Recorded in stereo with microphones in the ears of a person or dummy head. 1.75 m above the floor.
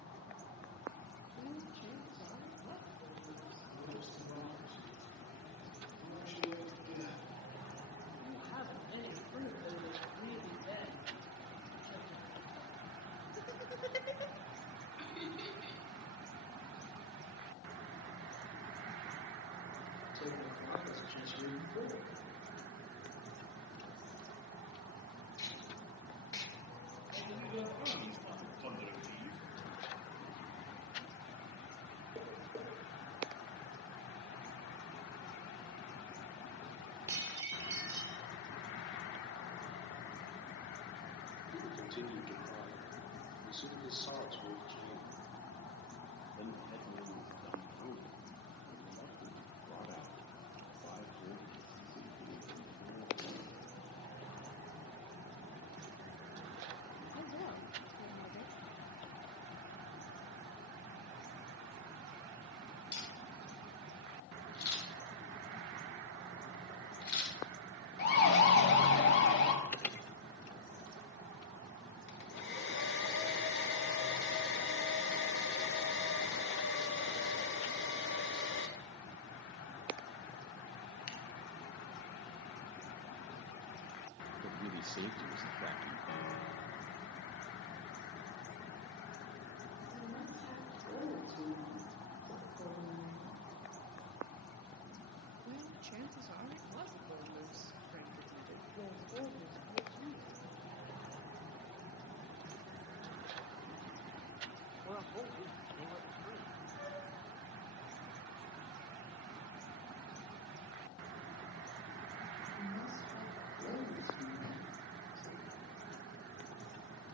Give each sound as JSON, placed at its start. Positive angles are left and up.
{"t": 1.4, "sound": "a woman speaking", "side_deg": 55, "distance_m": 1.4}
{"t": 3.7, "sound": "a man speaking", "side_deg": 80, "distance_m": 6.0}
{"t": 8.2, "sound": "a woman speaking", "side_deg": 30, "distance_m": 2.5}
{"t": 13.4, "sound": "laughter", "side_deg": 15, "distance_m": 1.3}
{"t": 15.0, "sound": "laughter", "side_deg": 0, "distance_m": 5.5}
{"t": 20.1, "sound": "a man speaking", "side_deg": 75, "distance_m": 4.5}
{"t": 25.4, "sound": "tape being pulled", "side_deg": 20, "distance_m": 2.5}
{"t": 27.1, "sound": "a man speaking", "side_deg": -35, "distance_m": 4.5}
{"t": 32.1, "sound": "tapping", "side_deg": -15, "distance_m": 6.0}
{"t": 37.1, "sound": "dishes clattering", "side_deg": -20, "distance_m": 4.0}
{"t": 41.5, "sound": "a man speaking", "side_deg": 25, "distance_m": 4.0}
{"t": 46.4, "sound": "a man speaking", "side_deg": 25, "distance_m": 1.5}
{"t": 53.2, "sound": "a door slam", "side_deg": 20, "distance_m": 5.5}
{"t": 57.1, "sound": "a woman speaking", "side_deg": 70, "distance_m": 0.7}
{"t": 62.9, "sound": "a camera shutter", "side_deg": 50, "distance_m": 9.5}
{"t": 68.0, "sound": "a siren", "side_deg": 55, "distance_m": 2.5}
{"t": 69.7, "sound": "an alarm", "side_deg": 10, "distance_m": 0.8}
{"t": 72.1, "sound": "a hair dryer", "side_deg": 65, "distance_m": 2.0}
{"t": 81.1, "sound": "scissors", "side_deg": 50, "distance_m": 2.0}
{"t": 84.4, "sound": "a man speaking", "side_deg": -20, "distance_m": 0.5}
{"t": 86.1, "sound": "a piano", "side_deg": 60, "distance_m": 0.8}
{"t": 89.9, "sound": "a woman speaking", "side_deg": 5, "distance_m": 5.5}
{"t": 95.5, "sound": "a woman speaking", "side_deg": -45, "distance_m": 0.6}
{"t": 98.7, "sound": "a woman speaking", "side_deg": 25, "distance_m": 1.0}
{"t": 104.8, "sound": "a man speaking", "side_deg": -10, "distance_m": 0.8}
{"t": 106.8, "sound": "a flute", "side_deg": 65, "distance_m": 6.5}
{"t": 112.5, "sound": "a woman speaking", "side_deg": 15, "distance_m": 8.0}
{"t": 114.4, "sound": "a whoosh", "side_deg": 25, "distance_m": 1.3}